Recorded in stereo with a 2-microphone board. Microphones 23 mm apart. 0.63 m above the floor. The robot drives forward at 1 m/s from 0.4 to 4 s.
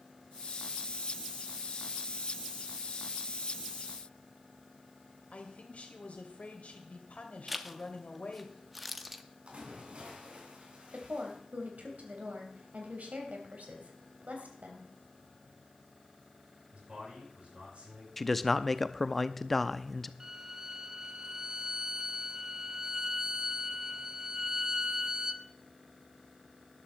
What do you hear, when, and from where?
5.3 s a man speaking: 60° left (ahead or behind), 2.5 m
7.5 s a zipper: 5° left (ahead or behind), 0.8 m
9.5 s a splash: 50° right (ahead or behind), 3.5 m
10.9 s a woman speaking: 70° right (ahead or behind), 3 m
16.7 s a man speaking: 50° right (ahead or behind), 9.5 m
18.2 s a man speaking: 15° left (ahead or behind), 0.5 m
20.2 s a violin: 20° right (ahead or behind), 0.7 m